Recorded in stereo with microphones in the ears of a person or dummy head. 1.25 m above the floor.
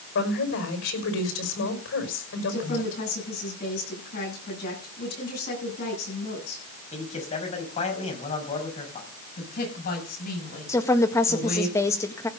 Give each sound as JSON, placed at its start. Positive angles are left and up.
{"t": 0.1, "sound": "a woman speaking", "side_deg": 80, "distance_m": 5.5}
{"t": 2.5, "sound": "a woman speaking", "side_deg": 55, "distance_m": 10.0}
{"t": 6.9, "sound": "a man speaking", "side_deg": 40, "distance_m": 6.0}
{"t": 9.4, "sound": "a man speaking", "side_deg": 50, "distance_m": 8.0}
{"t": 10.7, "sound": "a woman speaking", "side_deg": 15, "distance_m": 1.8}